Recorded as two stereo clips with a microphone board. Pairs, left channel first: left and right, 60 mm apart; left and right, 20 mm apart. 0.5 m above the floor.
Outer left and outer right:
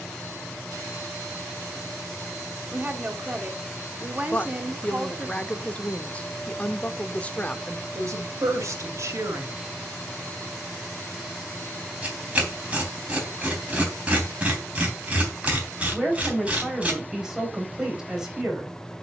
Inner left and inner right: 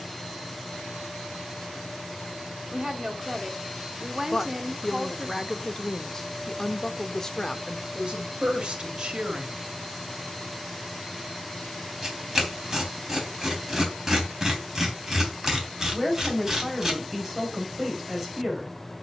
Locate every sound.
2.7 s a woman speaking: 25° right (ahead or behind), 1.2 m
4.3 s a woman speaking: 20° left (ahead or behind), 0.9 m
8.0 s a woman speaking: 60° right (ahead or behind), 2 m
12.0 s tearing paper: 20° right (ahead or behind), 3.5 m
15.9 s a woman speaking: 10° right (ahead or behind), 3 m